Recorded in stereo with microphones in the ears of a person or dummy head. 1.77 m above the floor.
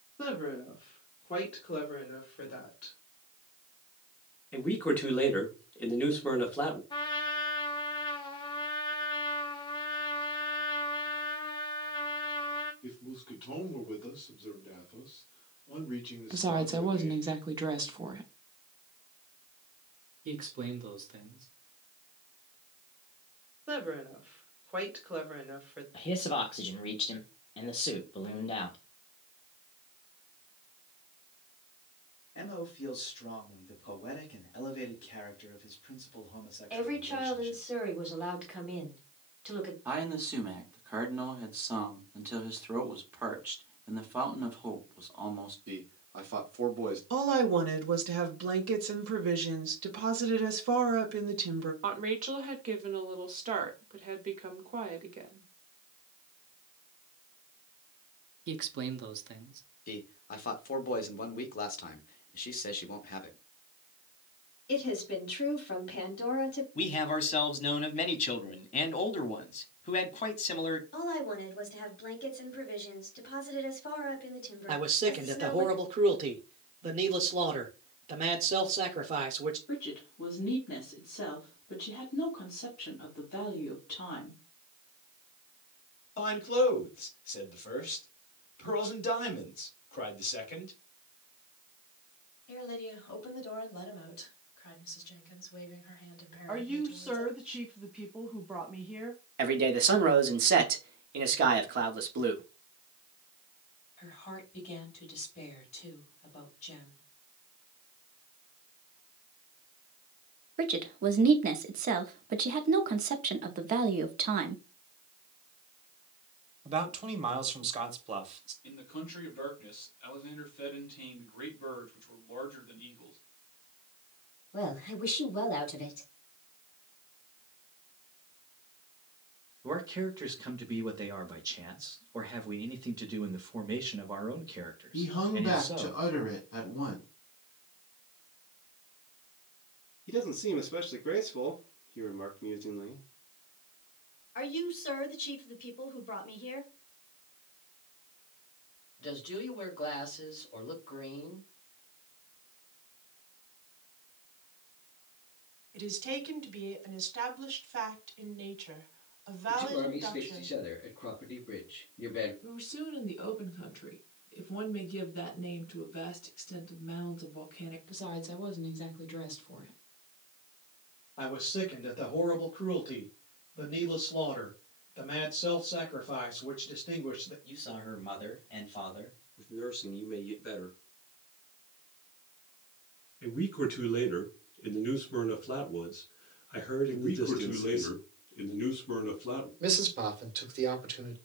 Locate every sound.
0.2 s a woman speaking: 15° left (ahead or behind), 1.3 m; by 2.9 s 65° left (ahead or behind), 1.7 m
4.5 s a man speaking: 15° left (ahead or behind), 0.9 m
6.9 s a trumpet: 30° left (ahead or behind), 0.6 m
12.8 s a man speaking: 35° left (ahead or behind), 1.6 m
16.3 s a woman speaking: 20° right (ahead or behind), 0.6 m
20.2 s a man speaking: 40° right (ahead or behind), 0.9 m
23.7 s a woman speaking: 5° right (ahead or behind), 1.2 m
25.9 s a man speaking: 30° left (ahead or behind), 0.6 m
32.4 s a man speaking: 40° left (ahead or behind), 2 m
36.7 s a woman speaking: 5° right (ahead or behind), 1.3 m
39.9 s a man speaking: 10° right (ahead or behind), 0.9 m
45.7 s a man speaking: 55° right (ahead or behind), 0.9 m
47.1 s a woman speaking: 80° right, 0.9 m
51.8 s a woman speaking: 40° right (ahead or behind), 0.9 m
58.5 s a man speaking: 60° right (ahead or behind), 0.5 m
59.9 s a man speaking: 50° left (ahead or behind), 0.8 m
64.7 s a woman speaking: 60° left (ahead or behind), 2.5 m
66.8 s a man speaking: 40° left (ahead or behind), 0.7 m
70.9 s a woman speaking: 55° left (ahead or behind), 3 m
74.7 s a man speaking: 40° right (ahead or behind), 0.7 m
79.7 s a woman speaking: 60° left (ahead or behind), 2.0 m
86.2 s a man speaking: 50° left (ahead or behind), 1.9 m
92.5 s a woman speaking: 55° left (ahead or behind), 3 m
96.5 s a woman speaking: 5° right (ahead or behind), 0.6 m
99.4 s a man speaking: 55° right (ahead or behind), 0.8 m
104.0 s a woman speaking: 40° left (ahead or behind), 2.5 m
110.6 s a woman speaking: 45° right (ahead or behind), 0.6 m
116.7 s a man speaking: 35° right (ahead or behind), 1.0 m
118.6 s a man speaking: 50° left (ahead or behind), 2 m
124.5 s a woman speaking: 50° left (ahead or behind), 3 m
129.6 s a man speaking: 15° right (ahead or behind), 0.7 m
134.9 s a man speaking: 75° left (ahead or behind), 1.3 m
140.1 s a man speaking: 70° left (ahead or behind), 3 m
144.3 s a woman speaking: 50° left (ahead or behind), 1.3 m
149.0 s a woman speaking: 45° left (ahead or behind), 3 m
155.7 s a woman speaking: 65° right (ahead or behind), 1.6 m
159.5 s a man speaking: 65° left (ahead or behind), 2.5 m
162.4 s a woman speaking: 55° left (ahead or behind), 3 m
167.9 s a woman speaking: 40° left (ahead or behind), 3.5 m
171.2 s a man speaking: 40° left (ahead or behind), 1.1 m
177.4 s a man speaking: 30° left (ahead or behind), 2 m
179.4 s a man speaking: 55° left (ahead or behind), 3 m
183.2 s a man speaking: 55° left (ahead or behind), 3 m
186.9 s a man speaking: 65° left (ahead or behind), 2.5 m
189.6 s a man speaking: 50° right (ahead or behind), 1.5 m